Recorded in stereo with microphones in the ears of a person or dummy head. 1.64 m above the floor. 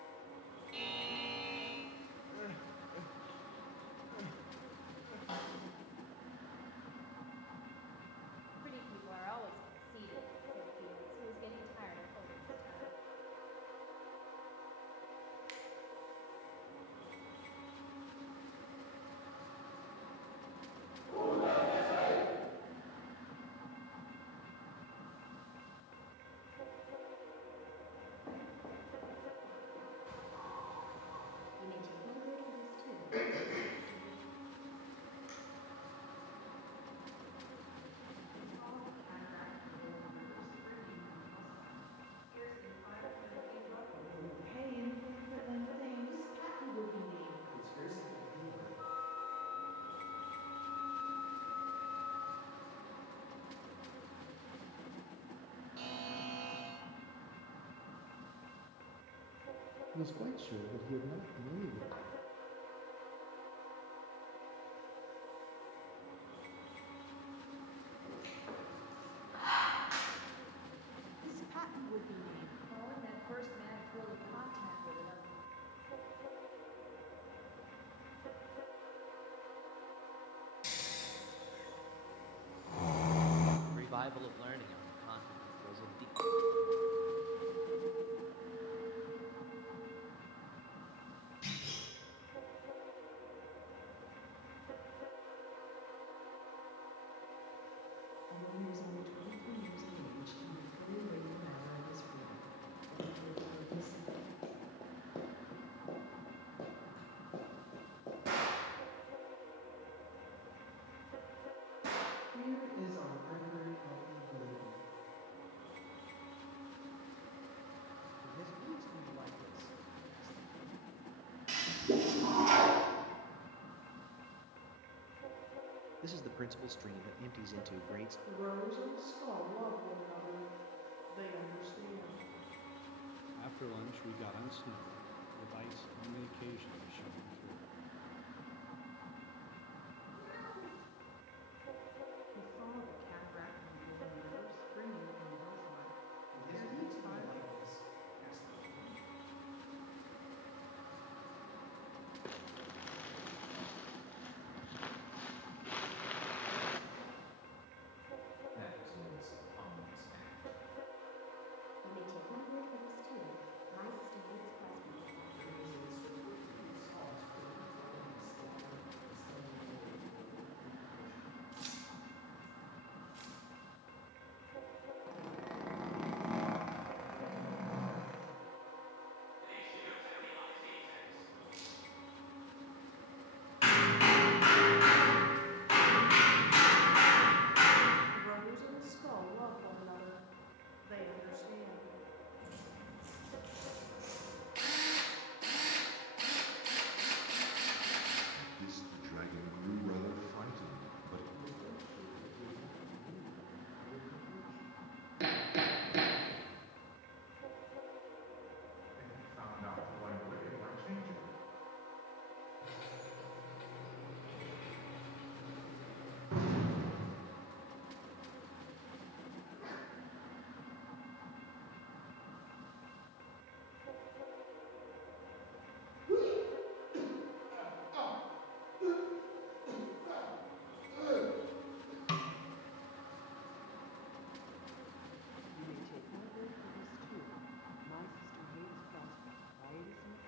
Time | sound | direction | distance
0.7 | a buzzer | 5° right (ahead or behind) | 1.7 m
2.3 | crying | 30° left (ahead or behind) | 0.6 m
5.3 | a snare drum | 30° left (ahead or behind) | 2 m
8.6 | a woman speaking | 10° left (ahead or behind) | 1.3 m
15.5 | a finger snap | 45° right (ahead or behind) | 1.7 m
21.1 | a shout | 25° left (ahead or behind) | 4.5 m
27.9 | knocking | 10° left (ahead or behind) | 4.5 m
30.1 | a bird | 5° right (ahead or behind) | 1.8 m
31.6 | a woman speaking | 40° right (ahead or behind) | 2.5 m
33.1 | throat clearing | 40° left (ahead or behind) | 4.5 m
38.4 | a woman speaking | 85° left | 6.5 m
43.9 | a woman speaking | 30° right (ahead or behind) | 3 m
46.1 | a woman speaking | 30° left (ahead or behind) | 3 m
47.4 | a man speaking | 75° left (ahead or behind) | 5 m
48.8 | a flute | 75° left (ahead or behind) | 1.7 m
55.8 | a buzzer | 80° right | 0.8 m
59.9 | a man speaking | 25° right (ahead or behind) | 0.8 m
61.9 | footsteps | 30° left (ahead or behind) | 3.5 m
68.0 | a pop | 15° left (ahead or behind) | 4.5 m
69.9 | a clap | 15° right (ahead or behind) | 3 m
71.2 | a woman speaking | 80° right | 1.1 m
72.7 | a woman speaking | centre (ahead or behind) | 1.9 m
74.2 | a guitar | 40° left (ahead or behind) | 3 m
80.6 | snoring | 40° left (ahead or behind) | 0.6 m
83.7 | a man speaking | 25° right (ahead or behind) | 0.5 m
86.2 | a clink | 15° right (ahead or behind) | 0.6 m
91.4 | a clunk | 45° left (ahead or behind) | 6 m
98.3 | a woman speaking | 80° left | 2 m
103.0 | running footsteps | 15° left (ahead or behind) | 1.8 m
108.2 | a gunshot | 55° right (ahead or behind) | 2 m
112.3 | a woman speaking | 15° right (ahead or behind) | 2.5 m
118.2 | a man speaking | 15° right (ahead or behind) | 1.7 m
121.5 | a toilet flushing | 35° right (ahead or behind) | 1.1 m
126.0 | a man speaking | 40° right (ahead or behind) | 0.6 m
128.3 | a woman speaking | 25° right (ahead or behind) | 2.5 m
133.4 | a man speaking | 25° left (ahead or behind) | 0.6 m
140.1 | a child speaking | 50° left (ahead or behind) | 5 m
142.3 | a woman speaking | 65° left (ahead or behind) | 0.9 m
146.3 | a man speaking | 80° left | 3 m
152.2 | crumpling | 10° left (ahead or behind) | 0.5 m
156.9 | a gunshot | 30° left (ahead or behind) | 6.5 m
158.6 | a man speaking | 15° left (ahead or behind) | 2.5 m
161.8 | a woman speaking | 50° left (ahead or behind) | 2.0 m
165.3 | a man speaking | 40° left (ahead or behind) | 5.5 m
171.5 | keys jangling | 35° right (ahead or behind) | 2 m
175.1 | a zipper | 5° right (ahead or behind) | 1.1 m
179.4 | whispering | 25° right (ahead or behind) | 1.0 m
181.5 | a crack | 45° right (ahead or behind) | 3 m
183.6 | hammering | 25° left (ahead or behind) | 3 m
188.1 | a woman speaking | 55° right (ahead or behind) | 1.4 m
192.4 | footsteps | 45° right (ahead or behind) | 2.5 m
194.6 | a drill | 45° right (ahead or behind) | 1.6 m
198.3 | a man speaking | 75° right (ahead or behind) | 1.3 m
201.3 | a man speaking | centre (ahead or behind) | 2 m
205.2 | hammering | 55° right (ahead or behind) | 1.2 m
209.0 | a man speaking | 5° right (ahead or behind) | 5.5 m
212.6 | a squeak | 45° left (ahead or behind) | 1.7 m
216.3 | an explosion | 70° right (ahead or behind) | 2.5 m
219.4 | a sneeze | 10° left (ahead or behind) | 5 m
226.1 | a shout | 45° right (ahead or behind) | 4 m
232.1 | a snare drum | 25° left (ahead or behind) | 1.2 m
235.6 | a woman speaking | 40° left (ahead or behind) | 0.9 m